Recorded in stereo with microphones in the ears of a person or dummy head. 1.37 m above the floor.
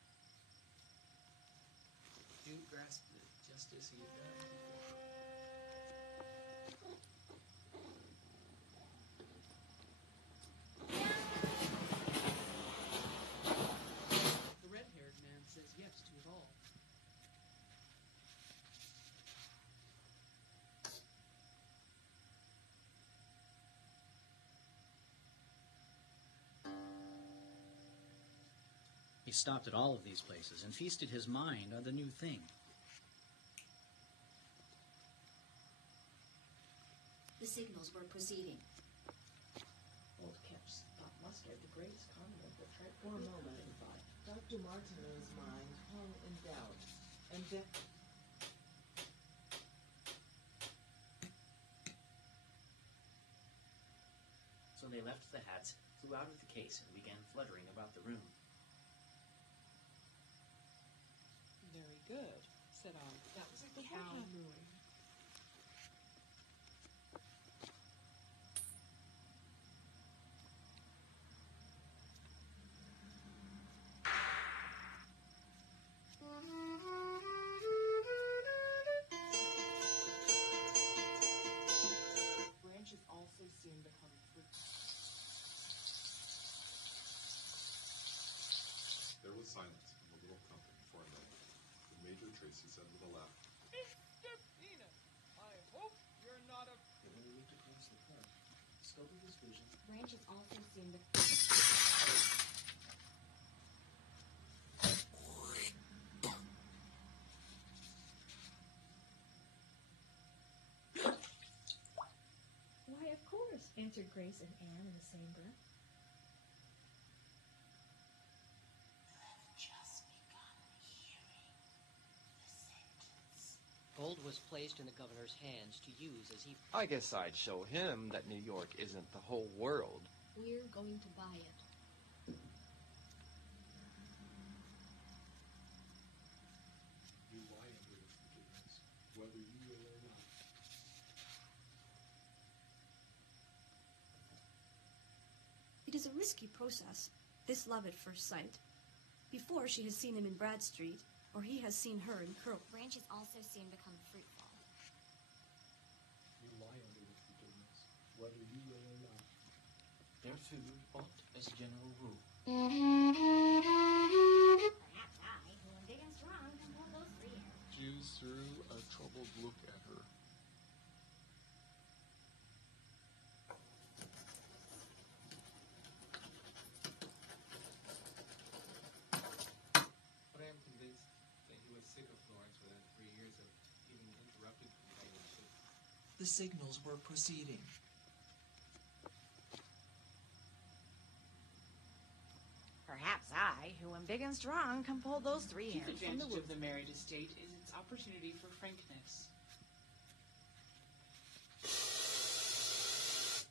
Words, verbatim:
You grasped it just as he had done before. The red-haired man says yes to it all. He stopped at all of these places and feasted his mind on the new thing. The signals were proceeding. Old Kep's thought mustered the greatest comment that tried for a moment and thought. Doctor Martineau's mind hung in doubt, and then So they left the hats, flew out of the case, and began fluttering about the room. Very good, said I. That was a cow mooing. Branches also soon become fruit. There was silence in the little company for a minute. Major Tracy said with a laugh, Mister Peanut, I hope you're not a... But when he looked across the park, the scope of his vision... Branches also seemed to... Why, of course, answered Grace and Anne in the same breath. Gold was placed in the governor's hands to use as he... I guess I'd show him that New York isn't the whole world. We're going to buy it. You lie under the forgiveness, whether you will or not. It is a risky process, this love at first sight. Before she has seen him in Bradstreet, or he has seen her in Curl. Branches also soon become fruitful. You lie under the forgiveness, whether you will or not. Their food ought, as a general rule. Perhaps I, who am big and strong, can pull those three in. Jews threw a troubled look at her. But I am convinced that he was sick of Florence within three years of even interrupted companionship. The signals were proceeding. Perhaps I, who am big and strong, can pull those three hairs from the woods. The advantage of the married estate is its opportunity for frankness.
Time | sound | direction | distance
2.4 | a man speaking | 75° right (ahead or behind) | 1.1 m
4.0 | a flute | 15° right (ahead or behind) | 1.2 m
6.8 | a cat meowing | 35° right (ahead or behind) | 1.2 m
10.9 | footsteps | centre (ahead or behind) | 1.5 m
14.6 | a woman speaking | 55° left (ahead or behind) | 1.3 m
20.8 | writing | 65° left (ahead or behind) | 3 m
26.6 | a guitar | 70° left (ahead or behind) | 1.5 m
29.3 | a man speaking | 50° left (ahead or behind) | 0.6 m
33.6 | a finger snap | 65° left (ahead or behind) | 1.2 m
37.4 | a woman speaking | 80° right | 2 m
40.2 | a woman speaking | 45° left (ahead or behind) | 3 m
43.0 | a woman speaking | 5° left (ahead or behind) | 3 m
47.7 | a gunshot | 45° right (ahead or behind) | 1.4 m
51.2 | dripping | 65° left (ahead or behind) | 1.5 m
54.8 | a man speaking | 50° left (ahead or behind) | 2 m
61.6 | a woman speaking | 25° left (ahead or behind) | 0.7 m
63.3 | a woman speaking | 15° left (ahead or behind) | 4.5 m
68.6 | a dropped coin | 30° right (ahead or behind) | 0.8 m
74.0 | a gunshot | 60° left (ahead or behind) | 0.8 m
76.2 | a flute | 15° left (ahead or behind) | 0.9 m
79.1 | a guitar | 45° right (ahead or behind) | 2 m
82.6 | a woman speaking | 25° left (ahead or behind) | 4.5 m
84.5 | frying | 15° left (ahead or behind) | 1.9 m
89.2 | a man speaking | 50° left (ahead or behind) | 4.5 m
93.7 | a woman speaking | 5° left (ahead or behind) | 0.6 m
97.0 | a man speaking | 50° left (ahead or behind) | 3 m
99.8 | a woman speaking | 40° left (ahead or behind) | 1.0 m
101.1 | breaking glass | 60° left (ahead or behind) | 0.7 m
105.1 | throat clearing | 35° left (ahead or behind) | 0.8 m
111.0 | a splash | 35° left (ahead or behind) | 0.9 m
112.9 | a woman speaking | 50° left (ahead or behind) | 1.0 m
119.1 | whispering | 5° left (ahead or behind) | 5 m
124.0 | a man speaking | centre (ahead or behind) | 0.8 m
126.7 | a woman speaking | 15° right (ahead or behind) | 0.8 m
130.3 | a woman speaking | 65° left (ahead or behind) | 1.3 m
132.3 | a thud | 50° left (ahead or behind) | 3 m
137.3 | a man speaking | 55° left (ahead or behind) | 4.5 m
144.1 | a toilet flushing | 45° right (ahead or behind) | 1.4 m
145.9 | a woman speaking | 75° right (ahead or behind) | 0.8 m
152.7 | a woman speaking | 80° right | 0.9 m
156.4 | a man speaking | 20° left (ahead or behind) | 3 m
160.2 | a man speaking | 30° right (ahead or behind) | 2.5 m
162.5 | a flute | 35° left (ahead or behind) | 0.6 m
164.8 | a woman speaking | 35° left (ahead or behind) | 3.5 m
167.7 | a man speaking | 25° left (ahead or behind) | 0.9 m
173.5 | writing | 60° left (ahead or behind) | 2.0 m
180.3 | a man speaking | 45° left (ahead or behind) | 3.5 m
186.2 | a woman speaking | 80° right | 1.3 m
192.9 | a woman speaking | 5° left (ahead or behind) | 0.7 m
195.7 | a woman speaking | 10° left (ahead or behind) | 2.5 m
201.6 | boiling | 10° right (ahead or behind) | 3 m